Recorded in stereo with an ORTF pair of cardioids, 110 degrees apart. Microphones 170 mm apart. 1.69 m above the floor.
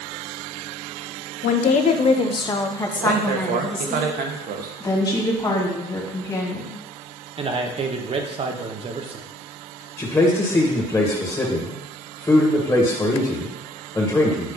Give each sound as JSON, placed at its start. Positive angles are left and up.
{"t": 1.4, "sound": "a woman speaking", "azimuth_deg": 60, "distance_m": 0.9}
{"t": 3.0, "sound": "a man speaking", "azimuth_deg": -65, "distance_m": 1.6}
{"t": 4.8, "sound": "a woman speaking", "azimuth_deg": 20, "distance_m": 2.5}
{"t": 7.4, "sound": "a man speaking", "azimuth_deg": -35, "distance_m": 1.2}
{"t": 10.0, "sound": "a man speaking", "azimuth_deg": 20, "distance_m": 2.0}